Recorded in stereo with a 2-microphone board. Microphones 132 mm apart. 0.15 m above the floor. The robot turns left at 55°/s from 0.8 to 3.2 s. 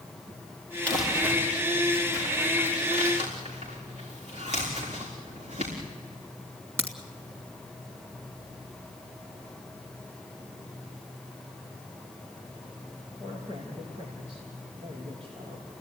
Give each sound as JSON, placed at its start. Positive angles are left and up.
{"t": 0.9, "sound": "crumpling", "side_deg": 10, "distance_m": 7.5}
{"t": 6.8, "sound": "a crack", "side_deg": -15, "distance_m": 2.0}
{"t": 13.2, "sound": "a man speaking", "side_deg": -40, "distance_m": 7.5}